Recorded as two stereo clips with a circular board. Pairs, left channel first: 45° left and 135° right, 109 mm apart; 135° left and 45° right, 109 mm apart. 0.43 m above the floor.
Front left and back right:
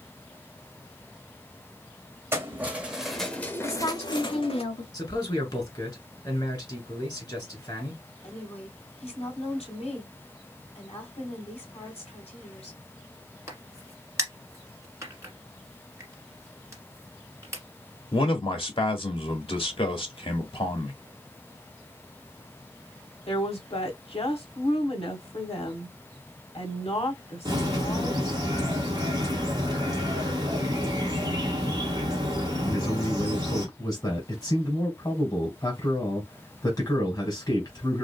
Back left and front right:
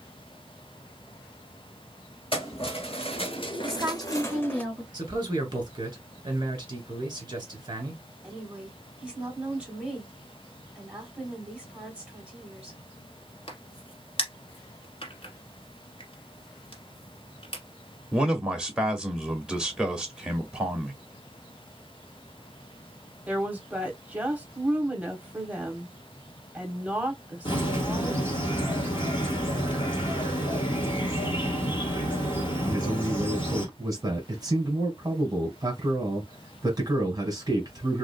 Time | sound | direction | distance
2.3 | keys jangling | 160° left | 1.3 m
3.6 | a woman speaking | 45° left | 2.5 m
4.9 | a man speaking | straight ahead | 2.5 m
8.2 | a woman speaking | 30° left | 2.5 m
13.5 | a crack | 165° left | 1.5 m
18.1 | a man speaking | 35° left | 1.5 m
23.3 | a woman speaking | 30° left | 2.0 m
27.4 | a bird | 175° left | 1.4 m
32.7 | a man speaking | straight ahead | 1.8 m